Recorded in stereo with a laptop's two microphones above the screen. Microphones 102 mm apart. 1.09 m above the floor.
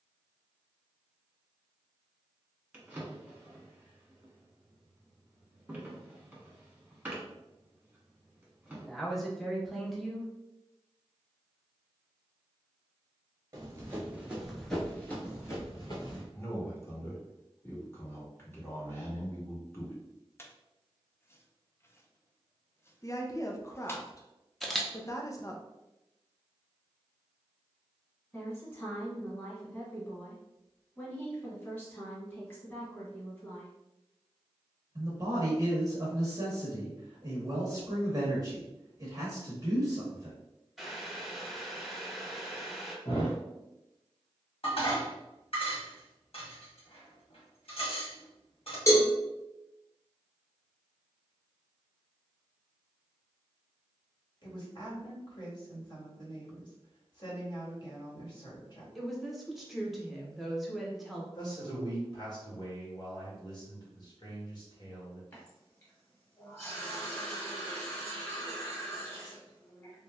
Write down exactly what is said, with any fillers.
Now is it very plain to you? No, my thunder. We will come out to get our man, and we will do it. The idea of craft, but that is not... There is a time in the life of every boy when he for the first time takes the backward view of life. And the body is, of necessity, a wellspring of energy. It has to do something. It was Abner, Chris, and some of the neighbors, setting out again on their search. It was this which drew to him those who had helped. Thus as a week passed away while I had listened to the strangest tale that...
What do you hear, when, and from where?
2.7 s a drawer: 10° right (ahead or behind), 1.3 m
8.8 s a man speaking: centre (ahead or behind), 0.7 m
13.5 s running footsteps: 30° right (ahead or behind), 1.2 m; by 16.2 s 45° left (ahead or behind), 1.4 m
16.3 s a man speaking: 25° left (ahead or behind), 1.5 m
20.4 s a squeak: 25° left (ahead or behind), 0.6 m
23.0 s a woman speaking: 30° left (ahead or behind), 0.5 m
24.6 s a camera shutter: 5° left (ahead or behind), 0.7 m
28.3 s a woman speaking: 15° left (ahead or behind), 1.2 m
35.0 s a man speaking: 35° right (ahead or behind), 0.8 m
40.8 s boiling: centre (ahead or behind), 1.9 m
43.0 s a thud: 60° left (ahead or behind), 1.4 m
44.6 s dishes clattering: 65° left (ahead or behind), 1.5 m
48.9 s a cowbell: 30° left (ahead or behind), 1.0 m
54.4 s a woman speaking: 45° left (ahead or behind), 1.7 m
59.0 s a woman speaking: centre (ahead or behind), 1.0 m
61.4 s a man speaking: 45° left (ahead or behind), 1.7 m
65.3 s a running tap: 20° left (ahead or behind), 1.1 m